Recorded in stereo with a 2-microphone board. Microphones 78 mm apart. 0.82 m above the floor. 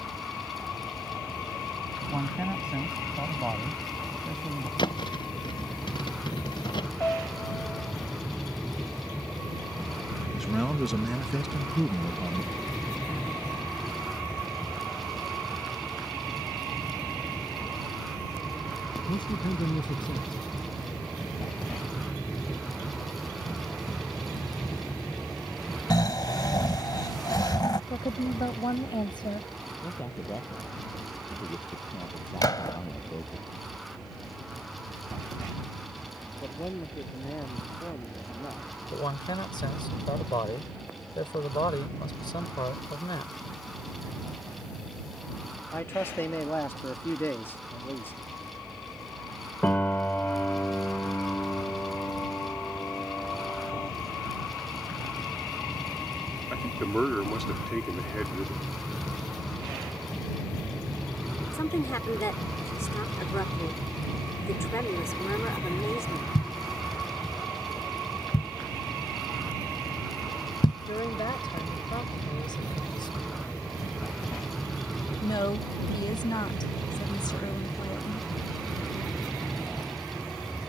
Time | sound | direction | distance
2.0 | a man speaking | 20° right (ahead or behind) | ?
4.8 | a thud | 80° left | ?
7.0 | a piano | 30° left (ahead or behind) | ?
10.3 | a man speaking | 5° right (ahead or behind) | ?
19.1 | a man speaking | 85° left | ?
25.9 | snoring | 60° left (ahead or behind) | ?
27.9 | a woman speaking | 80° left | ?
29.8 | a man speaking | 30° left (ahead or behind) | ?
32.4 | a gunshot | 55° left (ahead or behind) | ?
36.4 | a man speaking | 35° left (ahead or behind) | ?
38.9 | a man speaking | 80° left | ?
45.7 | a man speaking | 30° left (ahead or behind) | ?
49.6 | a piano | 25° left (ahead or behind) | ?
56.5 | a man speaking | centre (ahead or behind) | ?
61.5 | a woman speaking | 40° left (ahead or behind) | ?
66.3 | a thud | 75° left (ahead or behind) | ?
70.9 | a woman speaking | 80° left | ?
75.2 | a woman speaking | 60° left (ahead or behind) | ?